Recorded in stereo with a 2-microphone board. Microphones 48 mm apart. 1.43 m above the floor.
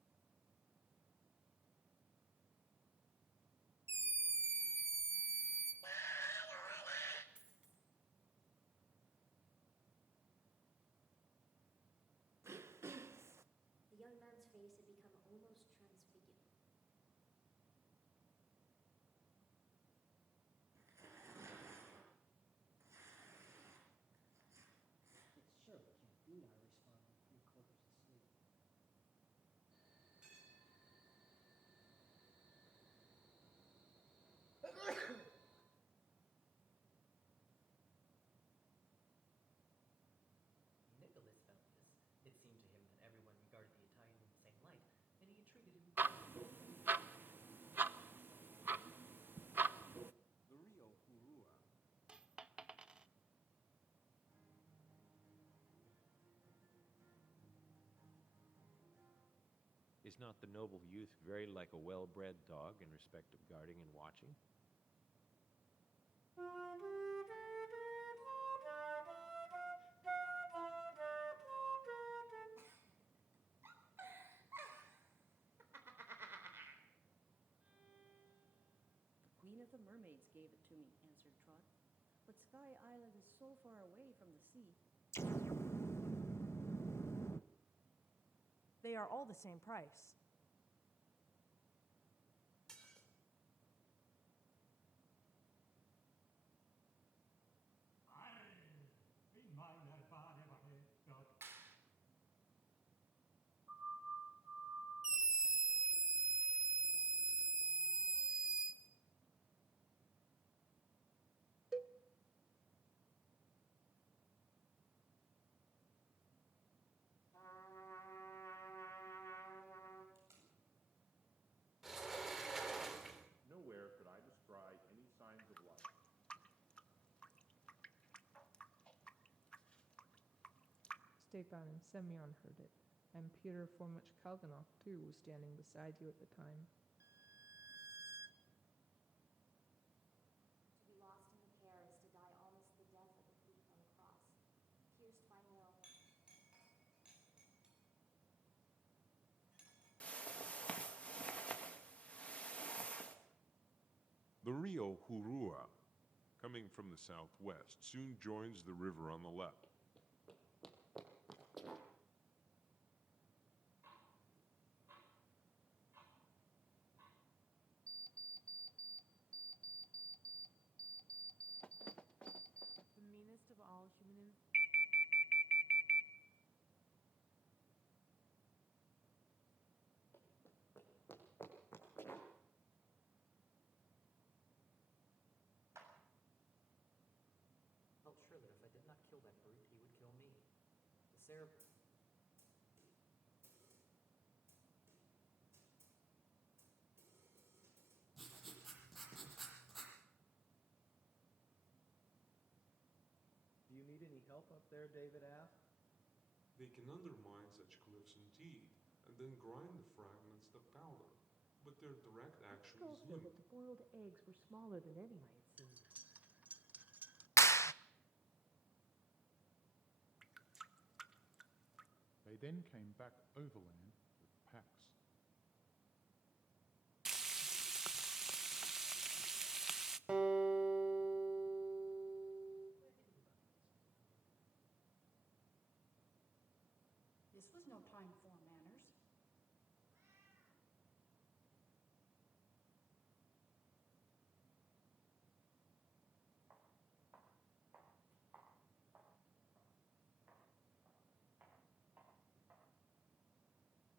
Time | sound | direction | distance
3.9 | a scream | 65° right (ahead or behind) | 5 m
5.8 | a shout | 70° left (ahead or behind) | 1.1 m
7.3 | a dropped coin | 30° right (ahead or behind) | 7 m
12.4 | throat clearing | 65° right (ahead or behind) | 0.8 m
13.9 | a woman speaking | centre (ahead or behind) | 5 m
20.8 | tearing paper | 75° right (ahead or behind) | 7 m
25.4 | a man speaking | 20° right (ahead or behind) | 3 m
29.7 | a bell | 15° right (ahead or behind) | 8.5 m
34.6 | a sneeze | 15° left (ahead or behind) | 2.5 m
40.9 | a man speaking | 35° right (ahead or behind) | 5 m
46.0 | ticking | 45° right (ahead or behind) | 0.7 m
50.5 | a man speaking | 70° left (ahead or behind) | 2.5 m
52.1 | a dropped coin | 20° right (ahead or behind) | 0.7 m
54.3 | a guitar | 70° right (ahead or behind) | 7 m
60.0 | a man speaking | 20° left (ahead or behind) | 0.6 m
66.4 | a flute | 5° right (ahead or behind) | 3 m
72.6 | a giggle | 55° right (ahead or behind) | 3.5 m
77.6 | a violin | 25° right (ahead or behind) | 9.5 m
79.2 | a woman speaking | 45° right (ahead or behind) | 2 m
85.1 | an explosion | 70° left (ahead or behind) | 1.1 m
88.8 | a woman speaking | 80° left | 0.9 m
92.7 | dishes clattering | 15° left (ahead or behind) | 3.5 m
98.1 | singing | 75° left (ahead or behind) | 3.5 m
101.4 | a clap | 55° right (ahead or behind) | 3.5 m
103.7 | a siren | 45° right (ahead or behind) | 8.5 m
105.0 | a scream | 15° right (ahead or behind) | 2.5 m
111.7 | a cowbell | 5° right (ahead or behind) | 1.1 m
117.3 | a trumpet | 80° left | 7 m
120.2 | tape being pulled | 70° right (ahead or behind) | 8.5 m
121.8 | a sliding door | 5° right (ahead or behind) | 3.5 m
123.4 | a man speaking | 70° right (ahead or behind) | 1.8 m
125.4 | a running tap | 20° left (ahead or behind) | 0.9 m
131.2 | a woman speaking | 5° right (ahead or behind) | 0.9 m
137.0 | a violin | 80° right | 0.8 m
140.8 | a woman speaking | 70° right (ahead or behind) | 4 m
145.8 | a clink | 20° right (ahead or behind) | 8 m
150.0 | a whoosh | 25° left (ahead or behind) | 2.5 m
154.4 | a man speaking | 15° left (ahead or behind) | 0.7 m
159.6 | running footsteps | 25° left (ahead or behind) | 2.5 m
163.8 | ticking | 60° right (ahead or behind) | 7.5 m
167.9 | an alarm clock | 25° left (ahead or behind) | 0.6 m
173.0 | a woman speaking | 45° right (ahead or behind) | 1.0 m
174.5 | an alarm | 20° right (ahead or behind) | 0.7 m
180.1 | running footsteps | 55° left (ahead or behind) | 3 m
185.8 | a clap | 80° right | 7 m
188.0 | a man speaking | 55° left (ahead or behind) | 4.5 m
191.6 | a snare drum | 60° right (ahead or behind) | 7 m
198.2 | writing | centre (ahead or behind) | 7 m
203.7 | a man speaking | 60° left (ahead or behind) | 1.6 m
206.6 | a man speaking | 5° right (ahead or behind) | 4.5 m
212.5 | a woman speaking | 35° right (ahead or behind) | 1.3 m
215.6 | cutlery clinking | 35° right (ahead or behind) | 0.6 m
217.4 | a clap | 85° left | 0.5 m
220.2 | a running tap | 10° right (ahead or behind) | 0.9 m
222.2 | a man speaking | 20° left (ahead or behind) | 0.9 m
227.1 | frying | 10° right (ahead or behind) | 0.7 m
230.1 | a guitar | 20° right (ahead or behind) | 1.8 m
232.8 | a man speaking | 30° right (ahead or behind) | 10 m
237.3 | a woman speaking | 60° left (ahead or behind) | 5 m
239.9 | a cat meowing | 70° right (ahead or behind) | 8.5 m
246.5 | footsteps | 45° right (ahead or behind) | 5 m